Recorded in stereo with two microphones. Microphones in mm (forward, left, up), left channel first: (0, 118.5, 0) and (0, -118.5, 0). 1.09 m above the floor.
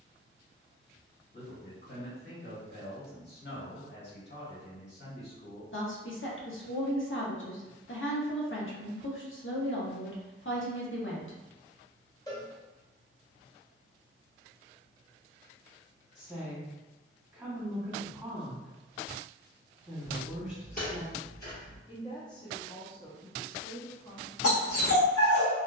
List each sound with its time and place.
1.3 s a man speaking: 50° left (ahead or behind), 1.5 m
5.7 s a woman speaking: 55° left (ahead or behind), 0.6 m
12.3 s a cowbell: 15° left (ahead or behind), 0.9 m
16.1 s a woman speaking: 5° right (ahead or behind), 1.4 m
20.0 s footsteps: 25° left (ahead or behind), 1.2 m; by 21.8 s 45° left (ahead or behind), 1.7 m
21.9 s a woman speaking: 20° left (ahead or behind), 0.5 m
24.4 s a dog barking: 65° left (ahead or behind), 1.3 m